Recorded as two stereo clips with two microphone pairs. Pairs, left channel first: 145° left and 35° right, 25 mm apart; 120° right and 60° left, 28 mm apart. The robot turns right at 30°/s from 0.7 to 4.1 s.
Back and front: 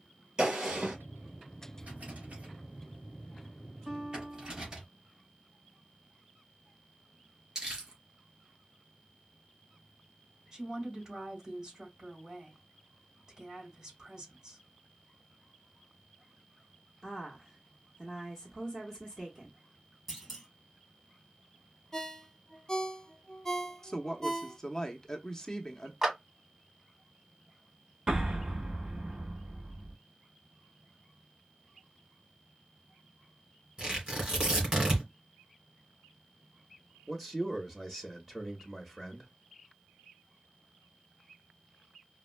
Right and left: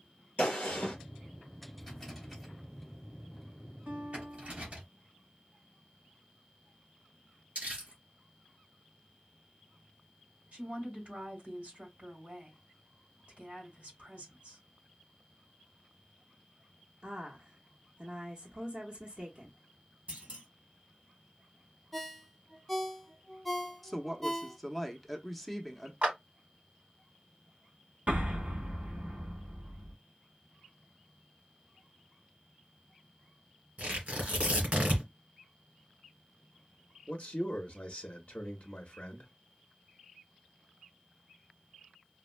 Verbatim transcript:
She wanted to drive the instructor away, to get out of his presence. Ah, then I suppose I was mistaken. So what was his delight at receiving a... What's yours? I said, turning to my friend.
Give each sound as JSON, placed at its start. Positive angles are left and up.
{"t": 0.4, "sound": "a gunshot", "azimuth_deg": -95, "distance_m": 3.5}
{"t": 1.8, "sound": "a rattle", "azimuth_deg": -45, "distance_m": 3.0}
{"t": 3.9, "sound": "a guitar", "azimuth_deg": 20, "distance_m": 3.5}
{"t": 7.5, "sound": "crumpling", "azimuth_deg": 35, "distance_m": 3.0}
{"t": 10.5, "sound": "a woman speaking", "azimuth_deg": 25, "distance_m": 3.0}
{"t": 17.0, "sound": "a woman speaking", "azimuth_deg": 40, "distance_m": 1.1}
{"t": 20.1, "sound": "a clunk", "azimuth_deg": 45, "distance_m": 1.9}
{"t": 21.9, "sound": "a ringtone", "azimuth_deg": 165, "distance_m": 0.6}
{"t": 23.8, "sound": "a woman speaking", "azimuth_deg": 150, "distance_m": 0.7}
{"t": 26.0, "sound": "a clap", "azimuth_deg": 40, "distance_m": 1.9}
{"t": 28.1, "sound": "an explosion", "azimuth_deg": 25, "distance_m": 0.9}
{"t": 33.8, "sound": "tearing paper", "azimuth_deg": 20, "distance_m": 3.0}
{"t": 37.1, "sound": "a man speaking", "azimuth_deg": -110, "distance_m": 0.9}